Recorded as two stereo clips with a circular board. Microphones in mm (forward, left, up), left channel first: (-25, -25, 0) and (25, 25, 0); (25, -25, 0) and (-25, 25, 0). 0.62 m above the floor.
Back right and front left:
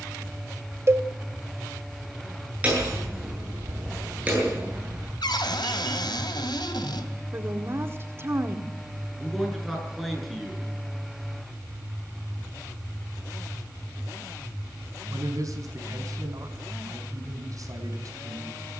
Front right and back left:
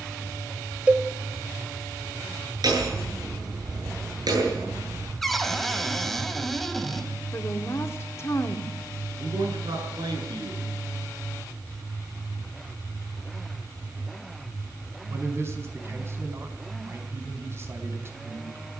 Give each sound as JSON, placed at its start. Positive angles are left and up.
{"t": 0.9, "sound": "a cowbell", "azimuth_deg": 70, "distance_m": 1.0}
{"t": 2.6, "sound": "hammering", "azimuth_deg": 115, "distance_m": 10.0}
{"t": 5.2, "sound": "a cupboard door", "azimuth_deg": -130, "distance_m": 2.0}
{"t": 7.3, "sound": "a woman speaking", "azimuth_deg": 0, "distance_m": 2.0}
{"t": 9.2, "sound": "a man speaking", "azimuth_deg": 135, "distance_m": 8.0}
{"t": 15.1, "sound": "a man speaking", "azimuth_deg": 80, "distance_m": 4.0}